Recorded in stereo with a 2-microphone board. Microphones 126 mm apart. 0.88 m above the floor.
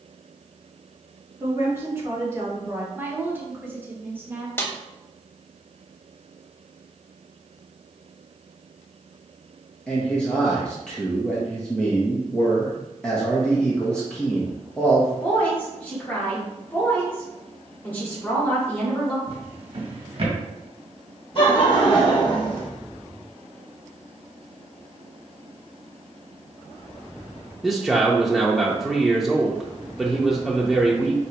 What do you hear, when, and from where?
1.4 s a woman speaking: 20° right (ahead or behind), 1.8 m
3.0 s a woman speaking: 15° right (ahead or behind), 1.0 m
4.6 s a snare drum: 20° left (ahead or behind), 0.8 m
9.9 s a man speaking: 10° left (ahead or behind), 0.9 m
15.2 s a woman speaking: 15° left (ahead or behind), 2.0 m
19.3 s a drawer: 50° right (ahead or behind), 1.9 m
21.4 s laughter: 40° left (ahead or behind), 0.7 m
27.6 s a man speaking: centre (ahead or behind), 0.6 m